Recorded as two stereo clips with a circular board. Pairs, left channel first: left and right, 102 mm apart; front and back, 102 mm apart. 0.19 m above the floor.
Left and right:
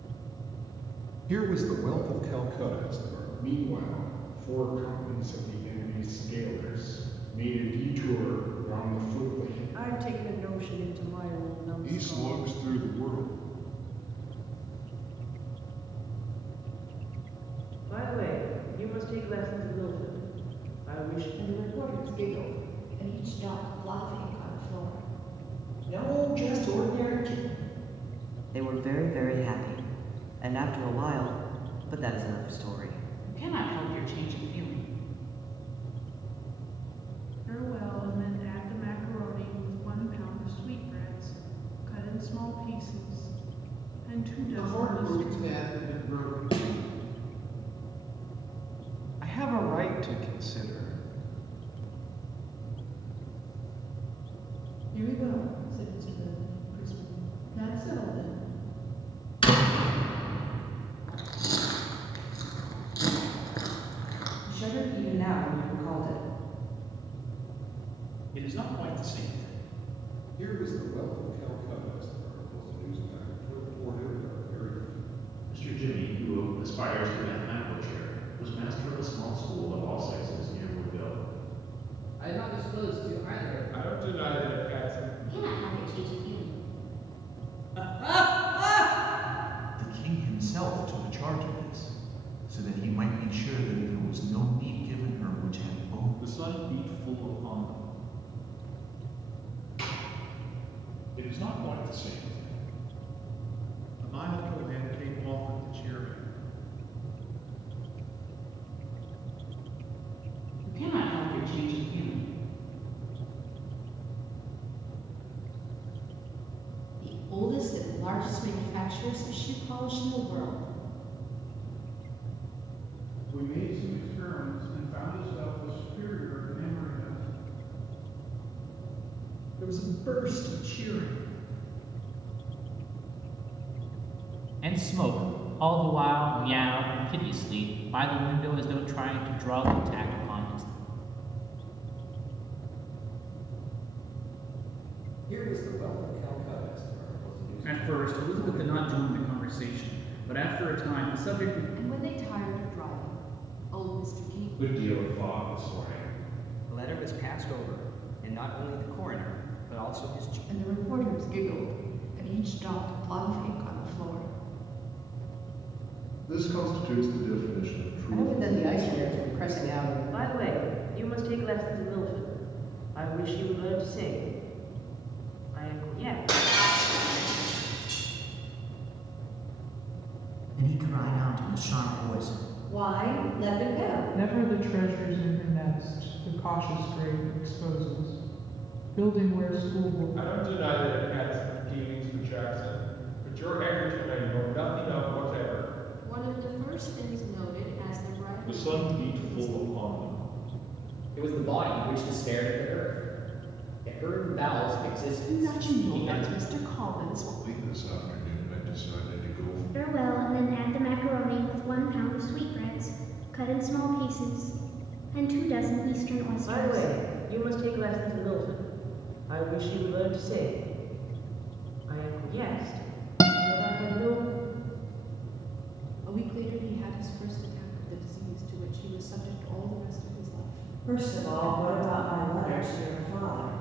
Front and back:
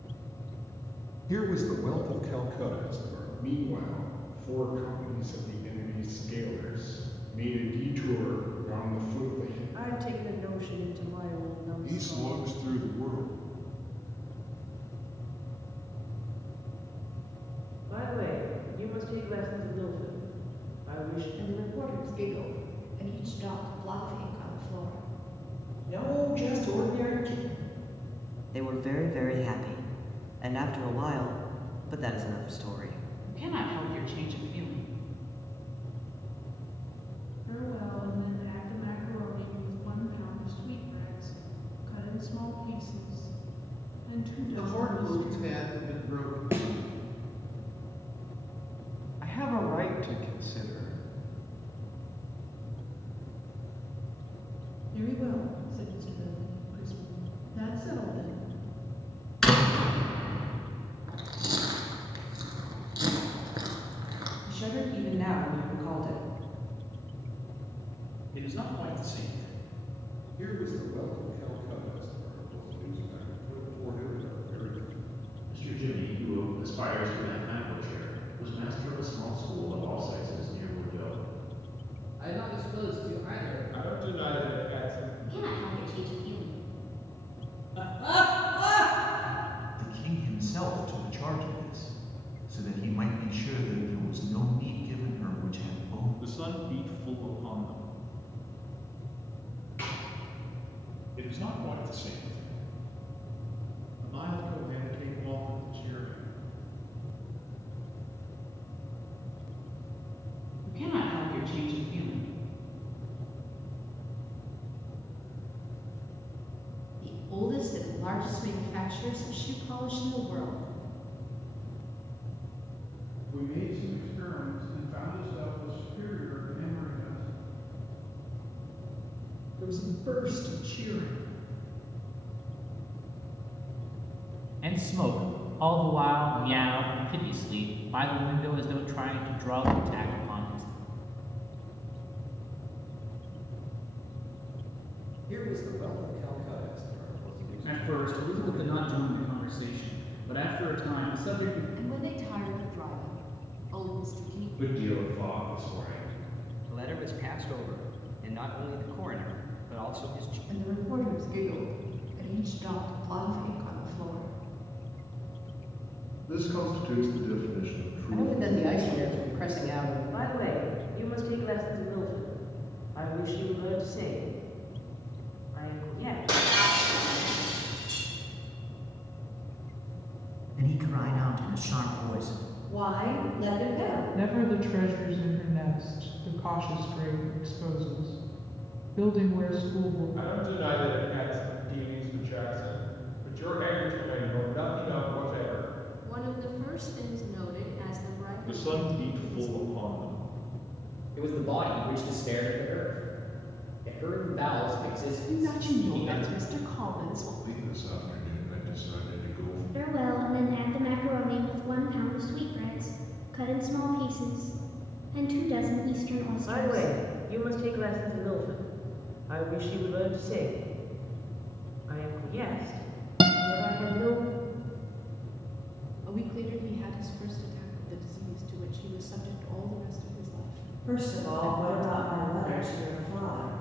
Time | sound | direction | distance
1.3 | a man speaking | 15° right | 1.6 m
3.4 | a man speaking | 80° left | 3.5 m
9.7 | a woman speaking | 160° right | 1.5 m
11.8 | a man speaking | 150° left | 1.3 m
17.9 | a woman speaking | 145° left | 3 m
21.4 | a woman speaking | 95° left | 3.5 m
25.9 | a woman speaking | 65° left | 3.5 m
28.5 | a man speaking | 105° right | 1.0 m
33.3 | a woman speaking | 120° left | 1.5 m
37.5 | a woman speaking | 20° left | 1.9 m
44.4 | a man speaking | 80° left | 2.5 m
46.5 | a thud | 115° left | 1.2 m
49.2 | a man speaking | 10° left | 1.0 m
54.9 | a woman speaking | 80° left | 3 m
59.4 | a door slam | 85° left | 2.0 m
61.1 | chewing | 135° left | 1.1 m
64.5 | a woman speaking | 85° left | 1.6 m
68.3 | a man speaking | 60° left | 3 m
70.4 | a man speaking | 65° left | 3 m
75.5 | a man speaking | 140° left | 3.5 m
82.2 | a man speaking | 125° left | 2.5 m
83.7 | a woman speaking | 35° left | 3 m
85.2 | a woman speaking | 80° left | 2.5 m
87.8 | a scream | 25° left | 2 m
89.8 | a man speaking | 45° right | 1.3 m
96.2 | a man speaking | 85° right | 1.8 m
99.8 | a snare drum | 70° left | 3.5 m
101.2 | a man speaking | 120° left | 3.5 m
104.0 | a man speaking | 175° right | 2 m
110.7 | a woman speaking | 90° left | 1.6 m
117.0 | a woman speaking | 75° left | 2.5 m
123.3 | a man speaking | 110° left | 3.5 m
129.6 | a woman speaking | 150° left | 2.5 m
134.6 | a man speaking | 150° right | 1.0 m
139.6 | knocking | 100° right | 0.7 m
145.3 | a man speaking | 105° left | 3 m
147.6 | a man speaking | 25° left | 2.5 m
151.8 | a woman speaking | 135° left | 1.6 m
154.6 | a man speaking | 75° left | 2.5 m
156.7 | a man speaking | 125° left | 1.1 m
160.5 | a woman speaking | 170° right | 1.8 m
166.3 | a man speaking | 65° left | 2.5 m
168.1 | a man speaking | 125° right | 1.6 m
170.1 | a woman speaking | 20° left | 1.4 m
176.3 | breaking glass | 130° left | 4 m
180.6 | a man speaking | 130° right | 1.7 m
182.7 | a woman speaking | 50° left | 3.5 m
184.1 | a woman speaking | 115° left | 1.0 m
190.2 | a woman speaking | 50° left | 3.5 m
196.1 | a woman speaking | 135° right | 1.9 m
198.5 | a man speaking | 75° left | 2 m
201.2 | a man speaking | 55° left | 3.5 m
205.3 | a woman speaking | 150° right | 1.2 m
207.4 | a man speaking | 60° left | 3 m
209.7 | a woman speaking | 150° left | 2 m
216.5 | a woman speaking | 120° right | 1.6 m
223.2 | a guitar | 145° left | 1.2 m
226.1 | a woman speaking | 135° right | 1.3 m
230.9 | a woman speaking | 80° left | 3 m